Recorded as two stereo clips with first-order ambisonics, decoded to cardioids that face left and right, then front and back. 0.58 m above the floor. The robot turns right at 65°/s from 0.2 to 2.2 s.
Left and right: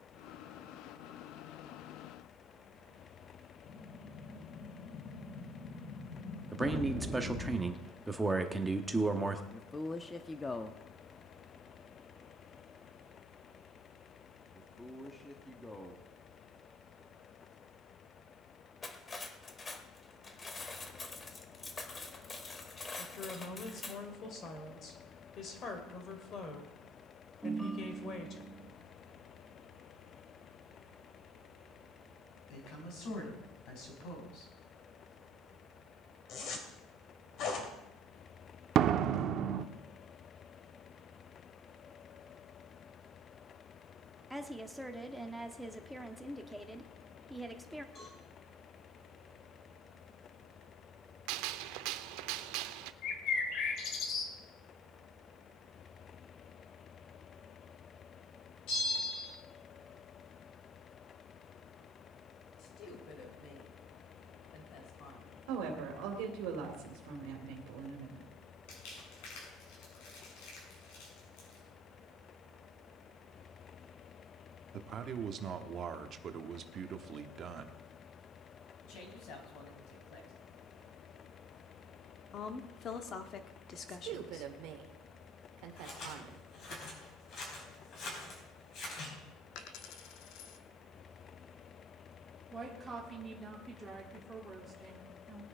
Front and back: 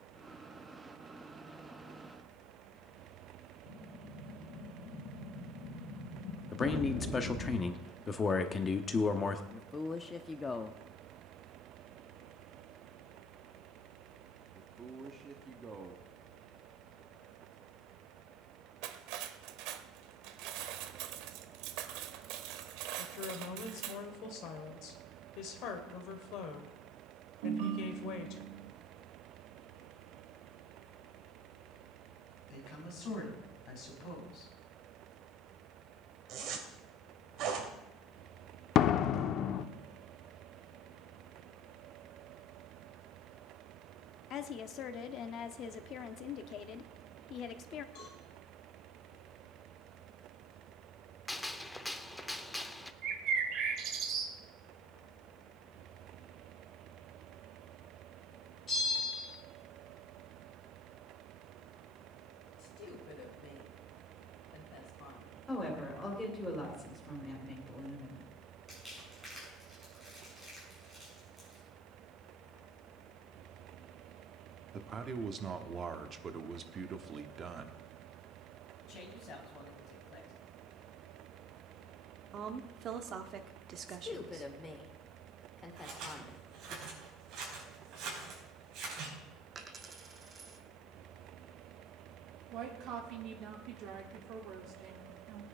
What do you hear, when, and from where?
3.7 s an explosion: 40° left, 6 m
6.5 s a man speaking: 25° right, 0.8 m
9.5 s a man speaking: 45° left, 0.6 m
14.5 s a man speaking: 160° left, 0.9 m
18.8 s cutlery clinking: 165° left, 1.0 m
23.0 s a woman speaking: 35° left, 2 m
27.4 s a ringtone: 175° left, 1.0 m
32.5 s a woman speaking: 50° left, 4.5 m
36.3 s a zipper: 140° left, 2 m
38.8 s a door slam: 45° right, 0.6 m
44.3 s a woman speaking: 5° right, 0.8 m
48.0 s a cowbell: 25° left, 5.5 m
51.3 s a gunshot: 85° right, 0.6 m
53.0 s a bird: 135° left, 1.7 m
58.7 s a bell: 75° left, 8.5 m
62.6 s a woman speaking: 40° left, 2.5 m
65.5 s a woman speaking: 90° right, 2.5 m
68.7 s crumpling: 85° left, 6 m
74.7 s a man speaking: 130° right, 1.0 m
78.8 s a man speaking: 55° left, 4 m
82.3 s a woman speaking: 140° left, 0.9 m
83.9 s a woman speaking: 75° right, 2.0 m
85.8 s scissors: 135° left, 5 m
89.5 s a dropped coin: 110° left, 1.3 m
92.5 s a woman speaking: 170° right, 1.4 m